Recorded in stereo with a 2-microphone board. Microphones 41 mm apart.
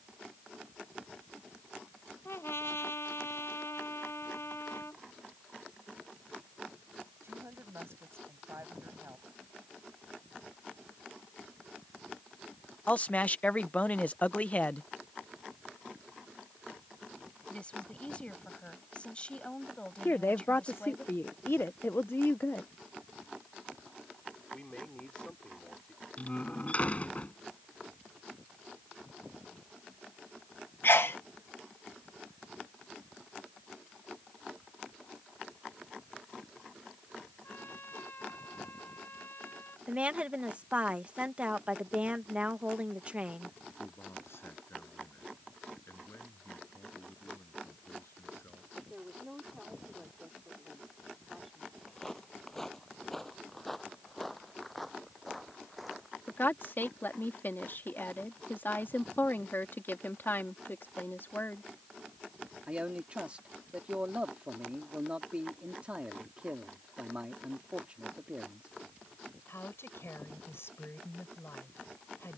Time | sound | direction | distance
2.2 | a trumpet | 85° left | ?
7.2 | a woman speaking | 90° right | ?
12.9 | a man speaking | 35° left (ahead or behind) | ?
17.5 | a woman speaking | 25° left (ahead or behind) | ?
20.1 | a woman speaking | 65° left (ahead or behind) | ?
24.5 | a man speaking | 25° left (ahead or behind) | ?
26.2 | a door slam | 35° left (ahead or behind) | ?
30.8 | a sneeze | 65° left (ahead or behind) | ?
37.4 | a trumpet | 60° left (ahead or behind) | ?
39.9 | a woman speaking | 30° right (ahead or behind) | ?
43.8 | a man speaking | 75° left (ahead or behind) | ?
48.8 | a woman speaking | 10° right (ahead or behind) | ?
51.8 | footsteps | 15° left (ahead or behind) | ?
56.3 | a woman speaking | 55° left (ahead or behind) | ?
62.7 | a man speaking | 30° right (ahead or behind) | ?
69.5 | a woman speaking | 80° left | ?